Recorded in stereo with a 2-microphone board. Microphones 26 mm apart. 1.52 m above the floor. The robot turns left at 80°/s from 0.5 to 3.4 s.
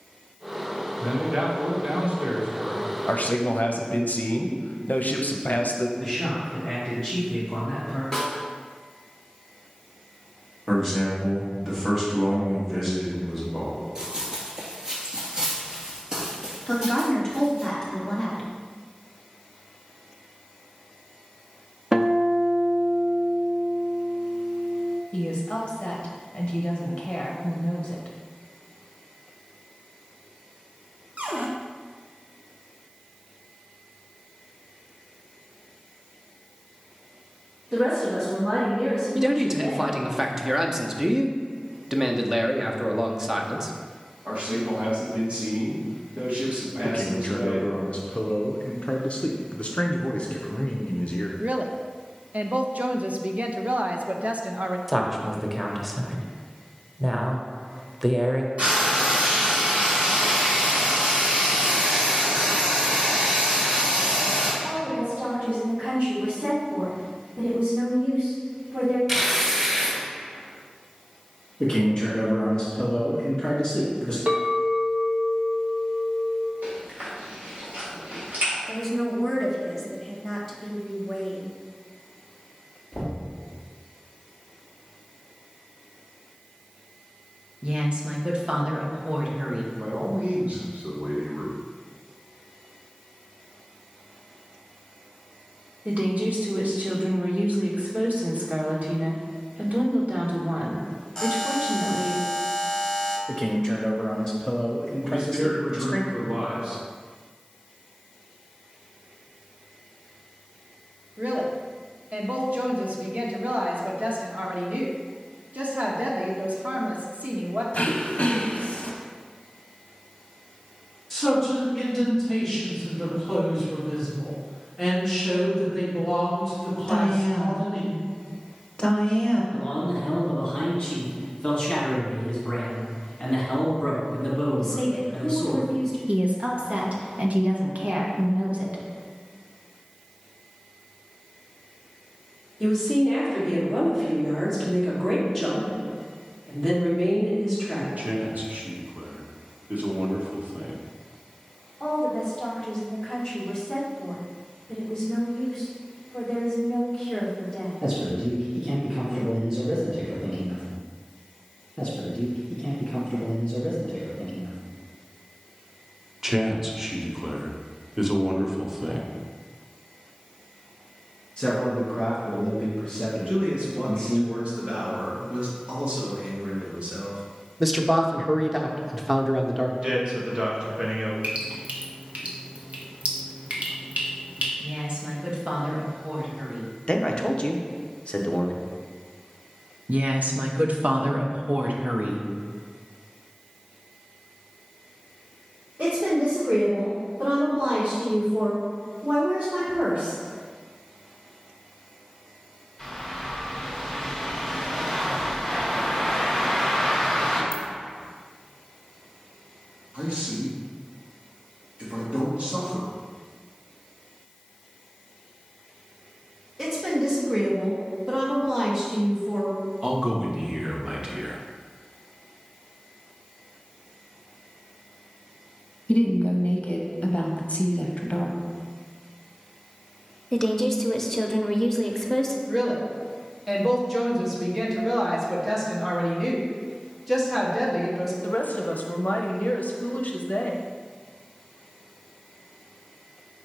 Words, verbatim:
Then we down, downstairs. Our signal hasn't been seen. No ships have passed the... The shop had acted chiefly upon that part. For example, the first dwelling we visited was a ball. But the gardener told that to the lad. He is upset, and he doesn't care who knows it. The rest of us were mighty near us. You don't intend fighting the fact of your absence, do you? Demanded Larry after a long silence. Our signal hasn't been seen. No ships have passed. He turned over on his pillow and tried to sleep, but a strange voice kept ringing in his ear. Really? And both Joneses began to realize what Destin already... Such was the countersign. Now, the airing... All the best doctors in the country were sent for, but it was no use, for their... The king turned over on his pillow and tried to sleep. There was no word of his that had not to be reweighed. Yes, my good father abhorred hurry. By all means, said Lady Ruth. The dangers to which children were usually exposed in Scarlatina had dwindled down to one, which fortunately... The king turned over on his pillow and tried to return to their lives. Really? And both Joneses began to realize what Destin already knew. Just how deadly those harmless seeming weapons. Certain indentations in their clothes were visible, and showed that they belonged to the class colony. Diane. On the helm of a hind chief fell shattering his brand, and the helm broke with the bow Say that and the sword. Refused. He is upset, and he doesn't care who knows it. He was seen after he had run a few yards to make a great jump, and then remained in his track. Chance, she declared, is a wonderful thing. All the best doctors in the country were sent for, but it was no use, for there is no cure for death. As for the Duke, he can't be comfortable in his arithmetic or thinking of them. As for the Duke, he can't be comfortable in his arithmetic or thinking of them. Chance, she declared, is a wonderful thing. Several of the craft were looking perceptive. Julius once towards the bower was also angry with himself. Mister Boffin hurried out and found her on the dark. Dead, said the doctor, bending over. Yes, my good father abhorred hurry. There, I told you, said the woman. Yes, my good father abhorred hurry. It's been disagreeable, but I'm obliged to you for... Why, where's my purse? I see. If I don't suffer. It's been disagreeable, but I'm obliged to you for... I'll go in here, my dear. He didn't go naked about the seas after dark. The dangers to which children were usually exposed. Really? And both Joneses began to realize what Destin already knew. Just how deadly it was. The rest of us were mighty near as foolish as they.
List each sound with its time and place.
1.0 s a man speaking: 5° right, 1.3 m; by 2.9 s 160° right, 1.3 m
3.1 s a man speaking: 60° left (ahead or behind), 0.7 m; by 5.9 s 75° left (ahead or behind), 0.7 m
6.0 s a man speaking: 10° left (ahead or behind), 1.5 m
8.1 s a snare drum: 15° left (ahead or behind), 2 m
10.7 s a man speaking: 5° right (ahead or behind), 2 m
13.9 s running footsteps: 25° right (ahead or behind), 1.6 m; by 17.7 s 20° right (ahead or behind), 3 m
16.7 s a woman speaking: 25° left (ahead or behind), 1.0 m
21.9 s a guitar: 30° right (ahead or behind), 0.5 m
25.1 s a woman speaking: 45° left (ahead or behind), 1.2 m
31.2 s a cupboard door: 65° right (ahead or behind), 0.7 m
37.7 s a woman speaking: 15° right (ahead or behind), 1.5 m
39.1 s a man speaking: 20° right (ahead or behind), 0.6 m
44.2 s a man speaking: 50° right (ahead or behind), 2 m
46.8 s a man speaking: 50° left (ahead or behind), 0.5 m
51.4 s a woman speaking: 55° right (ahead or behind), 0.5 m
54.9 s a woman speaking: 5° right (ahead or behind), 0.9 m
58.6 s frying: 50° right (ahead or behind), 2 m
64.6 s a woman speaking: 65° right (ahead or behind), 2.5 m
69.1 s tearing paper: 10° right (ahead or behind), 1.4 m
71.6 s a man speaking: 35° left (ahead or behind), 2 m
74.3 s a clink: 50° right (ahead or behind), 1.0 m
76.6 s chewing: 65° right (ahead or behind), 2.5 m
78.7 s a woman speaking: 5° left (ahead or behind), 1.3 m
82.9 s knocking: 20° left (ahead or behind), 2 m
87.6 s a woman speaking: 35° right (ahead or behind), 1.0 m
89.8 s a man speaking: 50° right (ahead or behind), 1.8 m
95.8 s a woman speaking: 75° right (ahead or behind), 1.4 m
101.2 s a buzzer: 25° left (ahead or behind), 0.8 m
103.3 s a man speaking: 20° left (ahead or behind), 0.7 m
105.0 s a man speaking: 30° right (ahead or behind), 2 m
111.2 s a woman speaking: 80° right, 0.9 m
117.7 s throat clearing: 60° left (ahead or behind), 0.7 m
121.1 s a man speaking: 10° left (ahead or behind), 2 m
126.9 s a woman speaking: 35° left (ahead or behind), 1.2 m
129.5 s a man speaking: 35° left (ahead or behind), 2 m
134.6 s a woman speaking: 15° left (ahead or behind), 1.4 m
136.1 s a woman speaking: 55° right (ahead or behind), 1.0 m
142.6 s a woman speaking: 5° left (ahead or behind), 2.5 m
148.0 s a man speaking: 80° right, 1.2 m
151.8 s a woman speaking: 15° left (ahead or behind), 1.9 m
157.8 s a man speaking: 15° right (ahead or behind), 2 m
161.8 s a man speaking: 45° left (ahead or behind), 1.8 m
166.2 s a man speaking: 15° right (ahead or behind), 0.8 m
171.4 s a man speaking: 40° left (ahead or behind), 1.9 m
173.3 s a man speaking: 45° right (ahead or behind), 1.9 m
177.6 s a man speaking: 5° right (ahead or behind), 0.7 m
179.8 s a man speaking: 35° right (ahead or behind), 1.1 m
181.2 s dripping: 55° right (ahead or behind), 1.0 m
184.6 s a woman speaking: 35° right (ahead or behind), 1.4 m
186.9 s a man speaking: 40° left (ahead or behind), 0.7 m
189.9 s a woman speaking: 70° right (ahead or behind), 0.6 m
195.8 s a woman speaking: 70° right (ahead or behind), 1.9 m
202.8 s a bird: 25° left (ahead or behind), 1.6 m
207.5 s a ringtone: 20° left (ahead or behind), 1.2 m
209.9 s a man speaking: 45° right (ahead or behind), 2 m
216.6 s a woman speaking: 15° right (ahead or behind), 1.8 m
219.8 s a man speaking: 30° right (ahead or behind), 1.1 m
225.9 s a woman speaking: 50° left (ahead or behind), 0.7 m
230.3 s a woman speaking: 15° left (ahead or behind), 0.7 m
232.5 s a woman speaking: centre (ahead or behind), 1.3 m
238.2 s a woman speaking: 75° left (ahead or behind), 0.7 m